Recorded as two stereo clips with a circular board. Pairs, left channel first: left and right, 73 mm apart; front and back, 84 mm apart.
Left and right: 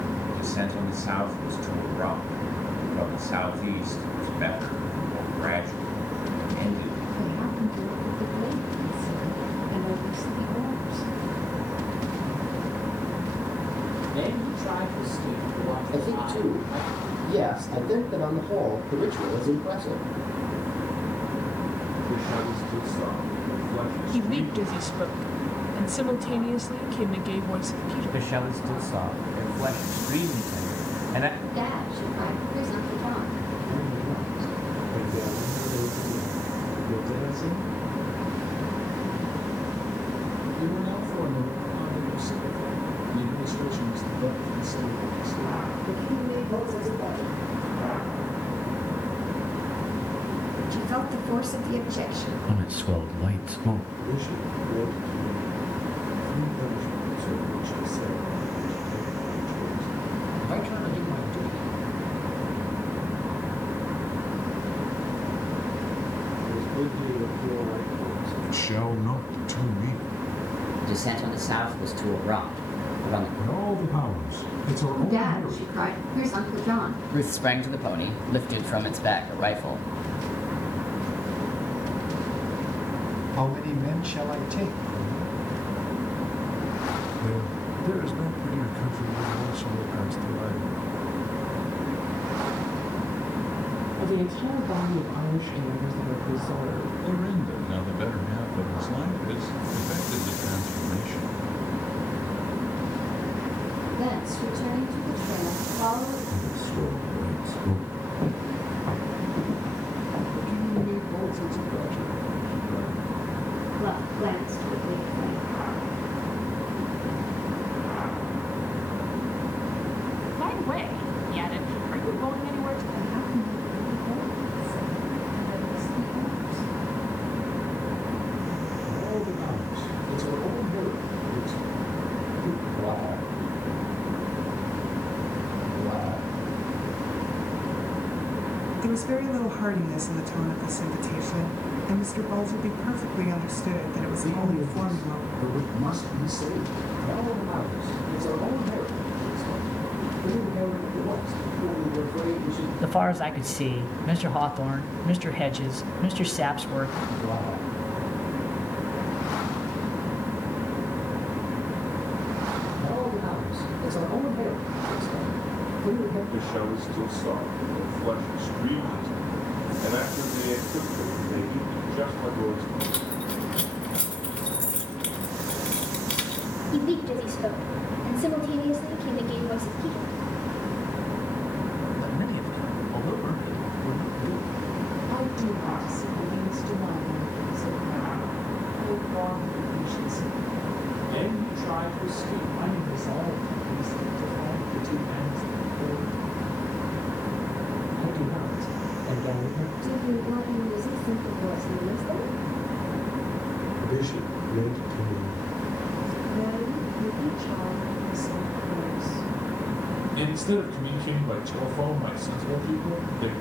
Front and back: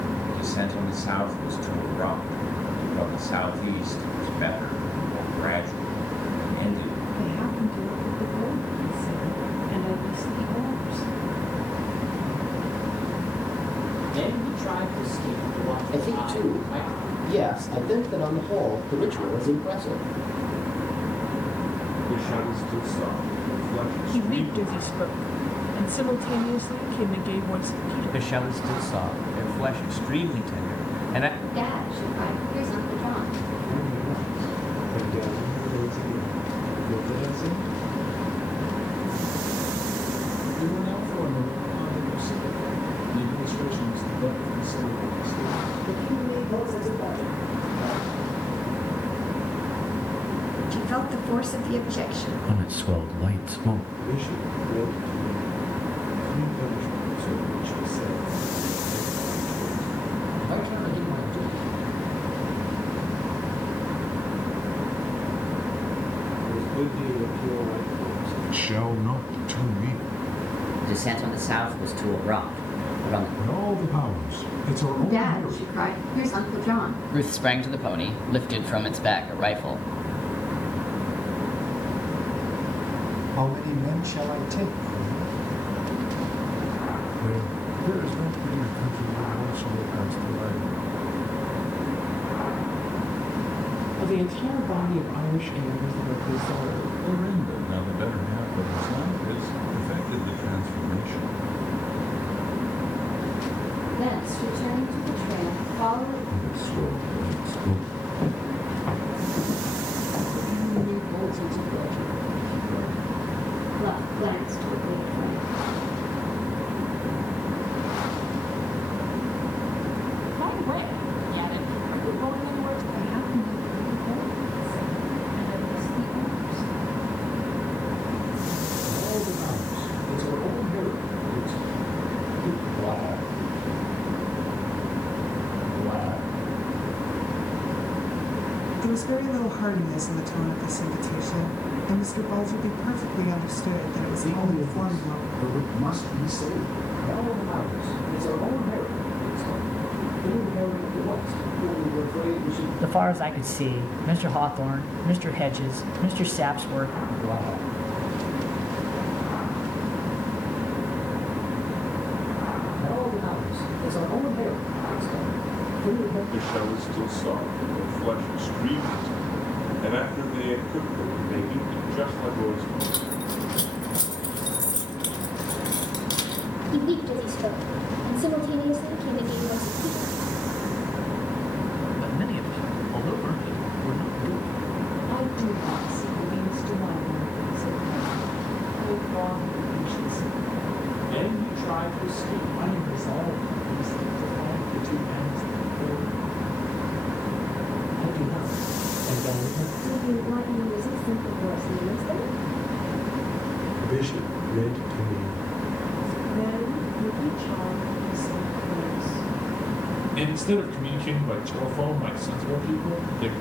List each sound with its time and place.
0.3 s a man speaking: 45° right, 5.5 m
7.2 s a woman speaking: 70° right, 6 m
14.1 s a man speaking: 90° right, 9 m
15.9 s a man speaking: 85° right, 7.5 m
22.1 s a man speaking: 90° right, 10 m
24.1 s a woman speaking: 5° right, 0.9 m
28.1 s a man speaking: 85° right, 1.3 m
31.4 s a woman speaking: 95° right, 7.5 m
33.7 s a man speaking: 70° right, 4 m
40.6 s a man speaking: 70° right, 8 m
45.9 s a man speaking: 55° right, 5.5 m
50.7 s a woman speaking: 80° right, 3.5 m
52.5 s a man speaking: 135° right, 1.5 m
54.0 s a man speaking: 75° right, 7 m
60.4 s a man speaking: 155° left, 4.5 m
66.5 s a man speaking: 85° right, 6 m
68.4 s a man speaking: 115° left, 1.4 m
70.8 s a man speaking: 115° right, 3.5 m
73.4 s a man speaking: 50° left, 2.5 m
75.0 s a woman speaking: 55° right, 9.5 m
77.1 s a man speaking: 70° left, 1.2 m
83.4 s a man speaking: 155° right, 2 m
87.2 s a man speaking: 165° right, 0.9 m
94.0 s a woman speaking: 85° right, 4.5 m
97.0 s a man speaking: 175° left, 1.5 m
104.0 s a woman speaking: 70° right, 9 m
106.3 s a man speaking: 50° right, 7.5 m
108.2 s footsteps: 75° right, 9 m; by 111.0 s 85° right, 8.5 m
110.3 s a man speaking: 155° left, 3 m
113.8 s a woman speaking: 140° right, 3.5 m
120.4 s a woman speaking: 170° left, 1.7 m
122.9 s a woman speaking: 70° right, 1.9 m
128.9 s a man speaking: 115° right, 4.5 m
132.6 s a man speaking: 80° right, 7 m
135.7 s a man speaking: 115° right, 3.5 m
138.8 s a woman speaking: 40° right, 2.5 m
144.2 s a man speaking: 90° right, 8.5 m
147.0 s a man speaking: 65° right, 6.5 m
152.8 s a man speaking: 175° right, 1.2 m
157.1 s a man speaking: 125° left, 2 m
162.8 s a man speaking: 70° right, 8 m
166.3 s a man speaking: 90° right, 9 m
172.8 s keys jangling: 15° left, 1.8 m
176.7 s a woman speaking: 165° left, 5 m
182.0 s a man speaking: 65° left, 1.6 m
185.1 s a woman speaking: 70° right, 7.5 m
191.1 s a man speaking: 75° right, 8 m
192.5 s a woman speaking: 70° right, 9.5 m
198.0 s a man speaking: 70° right, 6 m
199.8 s a woman speaking: 75° right, 9 m
203.8 s a man speaking: 95° left, 4 m
206.2 s a woman speaking: 65° right, 10 m
210.2 s a man speaking: 100° right, 6 m